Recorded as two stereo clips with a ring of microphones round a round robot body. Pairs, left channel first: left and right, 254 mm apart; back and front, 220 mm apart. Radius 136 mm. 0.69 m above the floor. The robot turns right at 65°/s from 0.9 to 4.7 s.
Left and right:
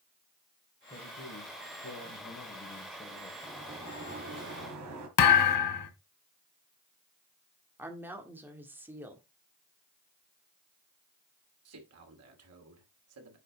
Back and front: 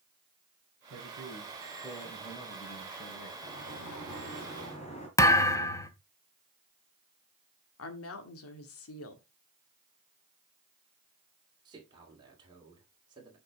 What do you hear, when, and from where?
0.9 s a man speaking: 20° left, 3.5 m; by 3.3 s 175° left, 3.5 m
3.4 s a sliding door: 165° left, 2.5 m; by 5.1 s 115° right, 2.5 m
5.2 s a thud: 105° left, 1.1 m
7.8 s a woman speaking: 170° right, 1.6 m
11.7 s a man speaking: 70° right, 2.5 m